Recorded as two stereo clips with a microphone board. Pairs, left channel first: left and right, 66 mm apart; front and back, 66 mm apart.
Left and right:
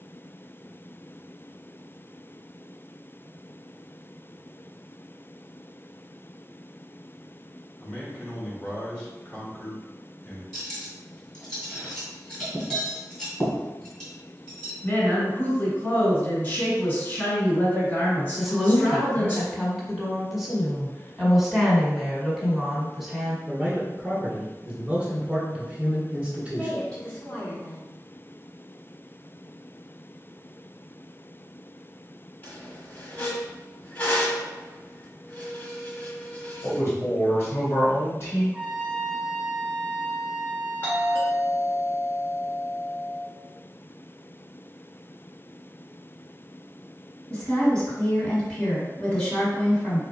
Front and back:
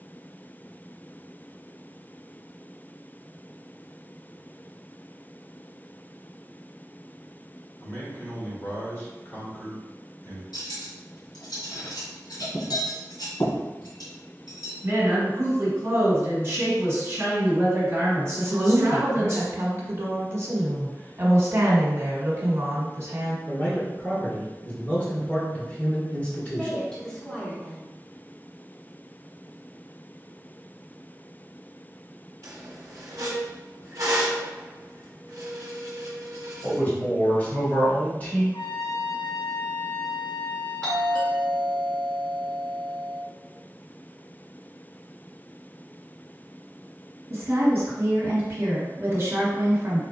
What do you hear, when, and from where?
7.8 s a man speaking: 25° left, 1.6 m
10.5 s cutlery clinking: 10° left, 1.8 m
14.8 s a woman speaking: 145° left, 1.8 m
18.4 s a woman speaking: 175° right, 1.3 m
23.5 s a man speaking: 35° right, 1.5 m
26.6 s a woman speaking: 60° left, 0.9 m
32.4 s a squeak: 155° left, 1.2 m
36.6 s a man speaking: 60° left, 1.8 m
38.5 s a trumpet: 5° right, 1.2 m
40.8 s a doorbell: 70° left, 1.8 m
47.3 s a woman speaking: 165° left, 1.4 m